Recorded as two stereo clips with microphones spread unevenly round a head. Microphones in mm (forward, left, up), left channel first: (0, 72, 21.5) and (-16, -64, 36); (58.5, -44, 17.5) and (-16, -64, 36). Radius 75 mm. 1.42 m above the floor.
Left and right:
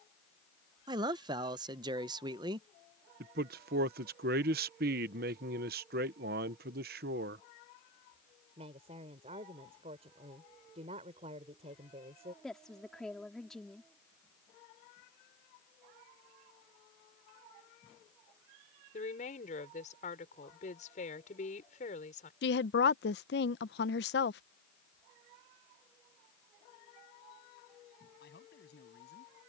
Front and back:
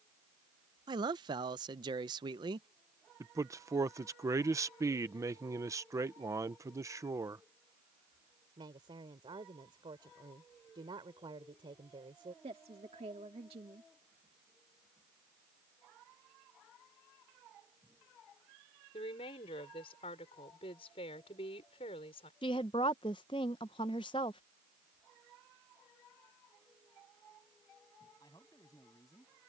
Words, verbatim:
"I love Fell," said Jerry sweetly. "It puts forth its greatest speed, making in a straight line for the shore." Megasarian's arguments, fortunately, do not require to be taken very seriously. This was the cradle of her genius. The remainder of this article bids fair to be fairly silent. She had brought this thing upon herself. I hope there is no reason.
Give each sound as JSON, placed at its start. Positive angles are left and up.
{"t": 0.9, "sound": "a man speaking", "azimuth_deg": -155}
{"t": 3.2, "sound": "a man speaking", "azimuth_deg": -110}
{"t": 8.6, "sound": "a woman speaking", "azimuth_deg": -145}
{"t": 12.4, "sound": "a woman speaking", "azimuth_deg": 170}
{"t": 18.9, "sound": "a woman speaking", "azimuth_deg": 40}
{"t": 22.4, "sound": "a woman speaking", "azimuth_deg": 70}
{"t": 28.2, "sound": "a man speaking", "azimuth_deg": 80}